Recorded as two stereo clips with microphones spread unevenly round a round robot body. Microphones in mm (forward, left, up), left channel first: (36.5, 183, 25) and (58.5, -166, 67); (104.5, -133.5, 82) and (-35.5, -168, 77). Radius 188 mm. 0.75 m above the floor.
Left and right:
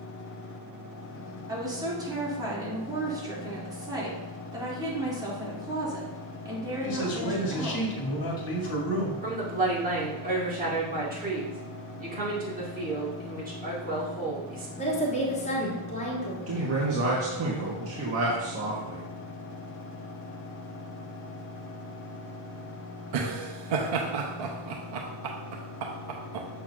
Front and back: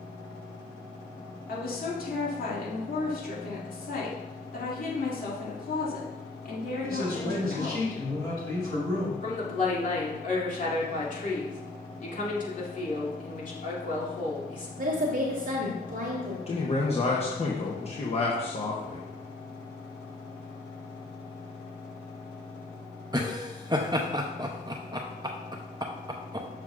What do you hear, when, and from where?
1.5 s a woman speaking: 5° right, 2 m
6.8 s a man speaking: 85° left, 2 m
9.2 s a woman speaking: 15° right, 2.5 m
14.8 s a woman speaking: 165° left, 1.2 m
16.5 s a man speaking: 35° right, 1.1 m
23.1 s laughter: 100° right, 0.7 m